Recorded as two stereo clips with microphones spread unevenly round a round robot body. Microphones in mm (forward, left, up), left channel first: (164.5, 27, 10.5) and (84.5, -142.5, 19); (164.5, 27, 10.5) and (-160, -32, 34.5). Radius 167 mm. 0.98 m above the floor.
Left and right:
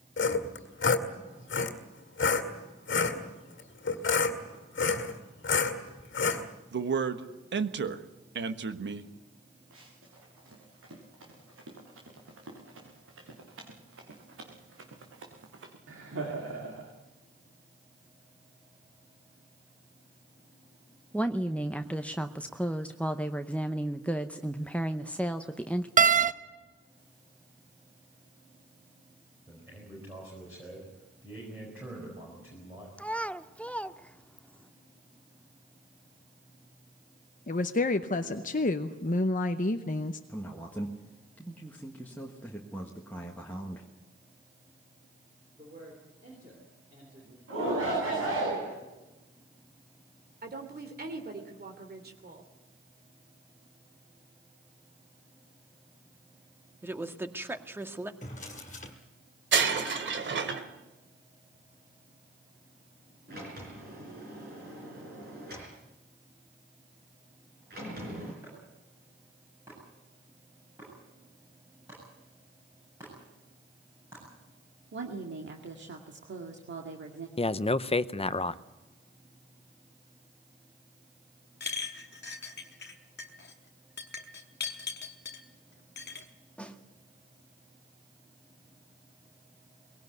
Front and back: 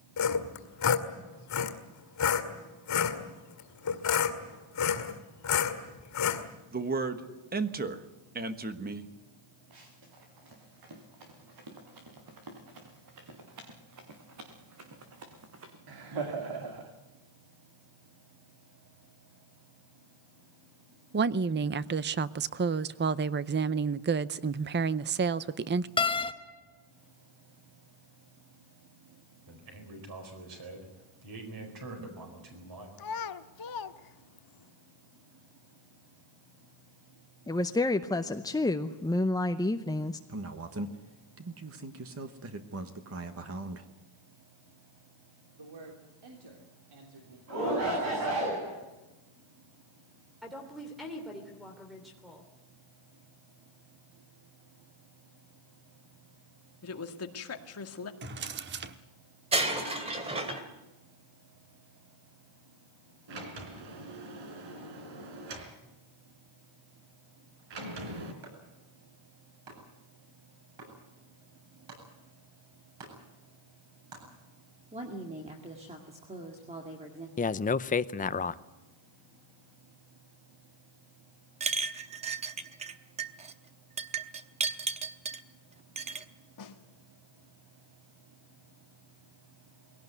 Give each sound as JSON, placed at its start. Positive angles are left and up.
{"t": 0.2, "sound": "sawing", "azimuth_deg": 55, "distance_m": 2.0}
{"t": 6.7, "sound": "a man speaking", "azimuth_deg": -105, "distance_m": 1.4}
{"t": 9.7, "sound": "running footsteps", "azimuth_deg": -150, "distance_m": 6.5}
{"t": 15.9, "sound": "laughter", "azimuth_deg": -150, "distance_m": 2.5}
{"t": 21.1, "sound": "a woman speaking", "azimuth_deg": 145, "distance_m": 0.6}
{"t": 26.0, "sound": "a door slam", "azimuth_deg": -65, "distance_m": 0.9}
{"t": 29.5, "sound": "a man speaking", "azimuth_deg": 160, "distance_m": 4.5}
{"t": 33.0, "sound": "a child speaking", "azimuth_deg": -20, "distance_m": 1.1}
{"t": 37.5, "sound": "a woman speaking", "azimuth_deg": 80, "distance_m": 0.7}
{"t": 40.3, "sound": "a man speaking", "azimuth_deg": 145, "distance_m": 1.5}
{"t": 45.5, "sound": "a man speaking", "azimuth_deg": 175, "distance_m": 3.5}
{"t": 47.5, "sound": "a shout", "azimuth_deg": -125, "distance_m": 9.0}
{"t": 50.4, "sound": "a woman speaking", "azimuth_deg": -80, "distance_m": 3.0}
{"t": 56.8, "sound": "a woman speaking", "azimuth_deg": -35, "distance_m": 2.0}
{"t": 58.2, "sound": "a drawer", "azimuth_deg": 135, "distance_m": 1.1}
{"t": 59.5, "sound": "breaking glass", "azimuth_deg": -95, "distance_m": 2.5}
{"t": 63.3, "sound": "a sliding door", "azimuth_deg": 180, "distance_m": 3.5}
{"t": 68.4, "sound": "chopping", "azimuth_deg": 160, "distance_m": 8.0}
{"t": 74.9, "sound": "a woman speaking", "azimuth_deg": -95, "distance_m": 2.0}
{"t": 77.4, "sound": "a man speaking", "azimuth_deg": 50, "distance_m": 0.6}
{"t": 81.6, "sound": "a clink", "azimuth_deg": 120, "distance_m": 0.8}
{"t": 86.6, "sound": "a snare drum", "azimuth_deg": -20, "distance_m": 2.0}